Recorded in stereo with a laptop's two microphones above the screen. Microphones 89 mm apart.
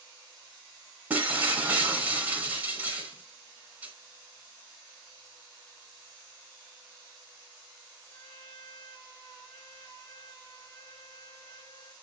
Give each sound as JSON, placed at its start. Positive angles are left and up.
{"t": 1.1, "sound": "breaking glass", "side_deg": -20, "distance_m": 2.0}
{"t": 8.1, "sound": "a trumpet", "side_deg": 30, "distance_m": 2.5}